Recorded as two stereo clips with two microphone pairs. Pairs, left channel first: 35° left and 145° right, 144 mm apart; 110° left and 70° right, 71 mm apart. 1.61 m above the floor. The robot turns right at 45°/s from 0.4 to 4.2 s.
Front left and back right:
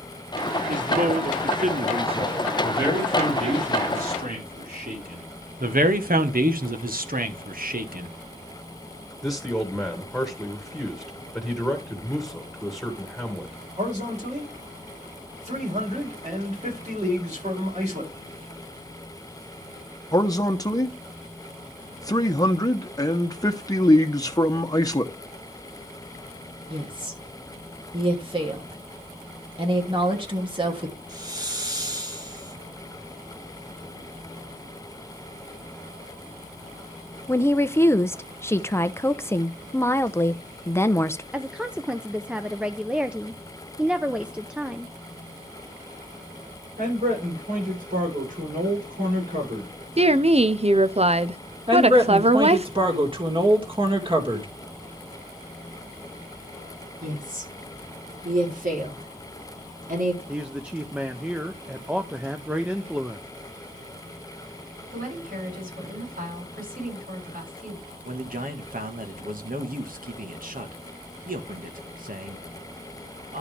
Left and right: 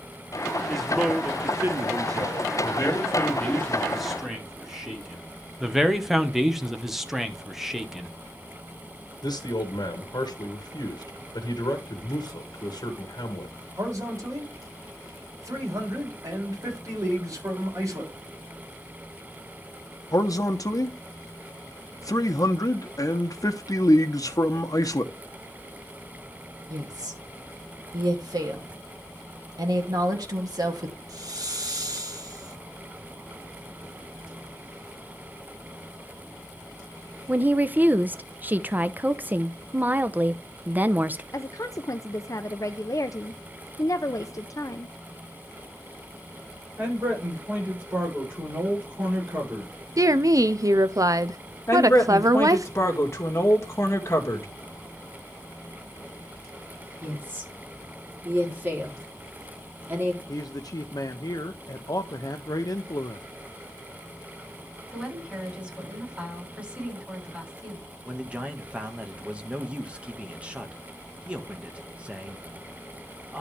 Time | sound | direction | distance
0.7 | a man speaking | 165° right | 1.0 m
2.6 | a man speaking | 140° left | 4.5 m
5.6 | a man speaking | 155° right | 1.3 m
9.2 | a man speaking | 125° left | 1.7 m
13.8 | a man speaking | 110° right | 6 m
20.1 | a man speaking | 100° left | 0.8 m
26.7 | a woman speaking | 90° right | 2.5 m
31.1 | a hiss | 85° right | 1.6 m
37.3 | a woman speaking | 25° right | 0.6 m
41.3 | a woman speaking | 135° left | 0.6 m
46.8 | a man speaking | 125° right | 7 m
50.0 | a woman speaking | 105° right | 0.6 m
51.7 | a man speaking | 160° left | 2 m
57.0 | a woman speaking | 130° right | 3.5 m
60.3 | a man speaking | 135° left | 0.7 m
64.9 | a woman speaking | 140° right | 6 m
68.0 | a man speaking | 140° right | 1.6 m